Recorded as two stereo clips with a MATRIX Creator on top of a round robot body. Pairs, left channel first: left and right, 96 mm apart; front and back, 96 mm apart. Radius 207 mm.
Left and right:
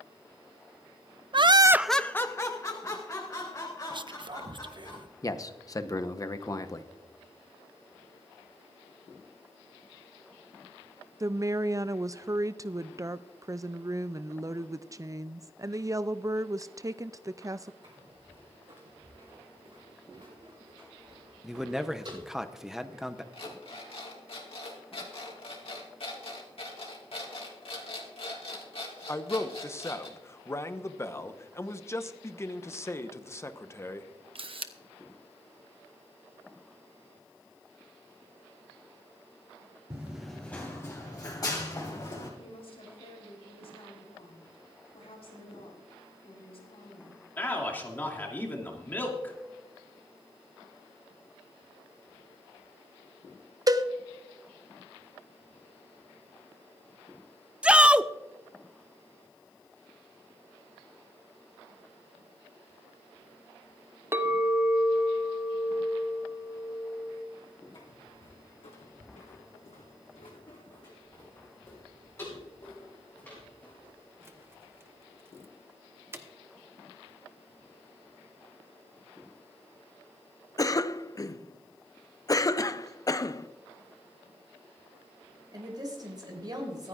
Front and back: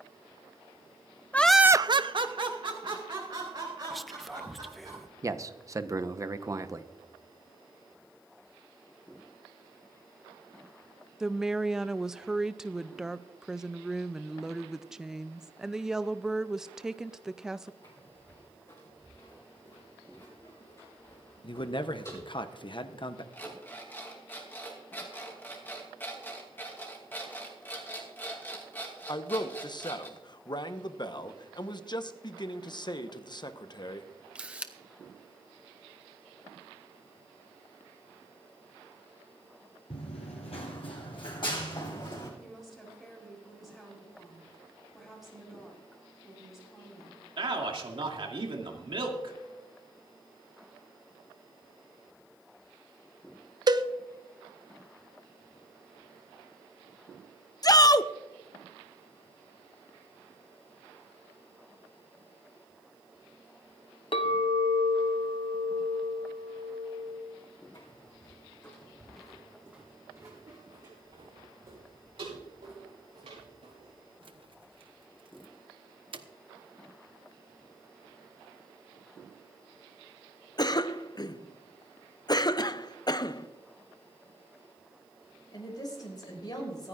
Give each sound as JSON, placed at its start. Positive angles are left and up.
{"t": 1.3, "sound": "laughter", "azimuth_deg": -70, "distance_m": 0.8}
{"t": 3.9, "sound": "whispering", "azimuth_deg": -90, "distance_m": 1.1}
{"t": 5.2, "sound": "a man speaking", "azimuth_deg": 130, "distance_m": 1.0}
{"t": 11.2, "sound": "a woman speaking", "azimuth_deg": -100, "distance_m": 0.6}
{"t": 17.8, "sound": "footsteps", "azimuth_deg": -50, "distance_m": 2.0}
{"t": 21.4, "sound": "a man speaking", "azimuth_deg": -5, "distance_m": 1.0}
{"t": 23.3, "sound": "an alarm clock", "azimuth_deg": 70, "distance_m": 2.5}
{"t": 29.1, "sound": "a man speaking", "azimuth_deg": 30, "distance_m": 1.1}
{"t": 34.4, "sound": "a camera shutter", "azimuth_deg": -100, "distance_m": 0.9}
{"t": 39.9, "sound": "running footsteps", "azimuth_deg": -30, "distance_m": 1.0}
{"t": 42.4, "sound": "a woman speaking", "azimuth_deg": 95, "distance_m": 5.5}
{"t": 47.4, "sound": "a man speaking", "azimuth_deg": 160, "distance_m": 2.5}
{"t": 53.7, "sound": "a cowbell", "azimuth_deg": -140, "distance_m": 0.8}
{"t": 57.6, "sound": "a shout", "azimuth_deg": -15, "distance_m": 0.8}
{"t": 64.1, "sound": "a clink", "azimuth_deg": -25, "distance_m": 0.9}
{"t": 67.7, "sound": "footsteps", "azimuth_deg": 50, "distance_m": 2.5}
{"t": 74.2, "sound": "keys jangling", "azimuth_deg": -155, "distance_m": 1.0}
{"t": 80.6, "sound": "a cough", "azimuth_deg": 40, "distance_m": 0.8}
{"t": 85.5, "sound": "a woman speaking", "azimuth_deg": -45, "distance_m": 5.5}